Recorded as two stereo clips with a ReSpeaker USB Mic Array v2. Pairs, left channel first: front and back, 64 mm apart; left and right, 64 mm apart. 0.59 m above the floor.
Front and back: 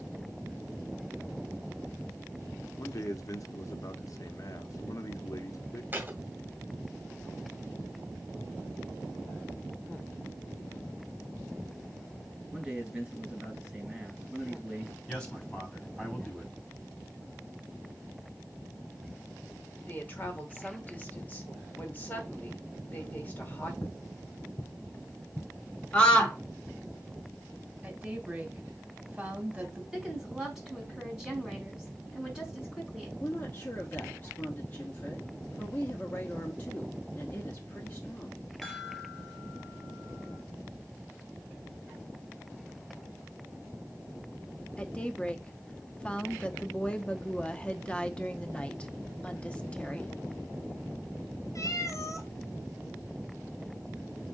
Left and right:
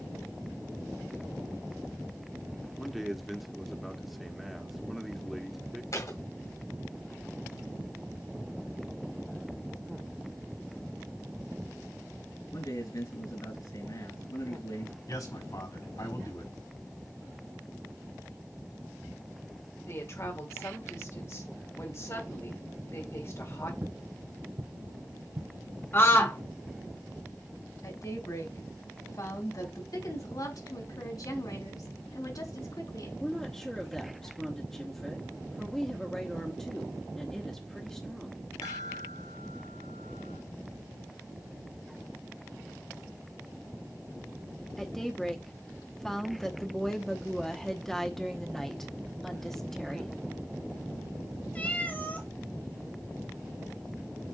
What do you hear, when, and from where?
2.8 s a man speaking: straight ahead, 1.0 m
5.9 s a thud: 115° left, 1.8 m
12.5 s a man speaking: 100° left, 4 m
15.1 s a man speaking: 80° left, 4.5 m
19.9 s a woman speaking: 55° left, 2 m
23.8 s footsteps: 45° right, 1.1 m; by 25.5 s 50° right, 1.9 m
25.9 s a scream: 65° left, 1.7 m
27.8 s a woman speaking: 105° left, 2.5 m
29.9 s a woman speaking: 95° left, 4 m
33.2 s a woman speaking: 20° left, 1.3 m
38.6 s a chime: 85° left, 2 m
44.8 s a woman speaking: 20° left, 0.8 m
51.5 s a cat meowing: 30° left, 1.3 m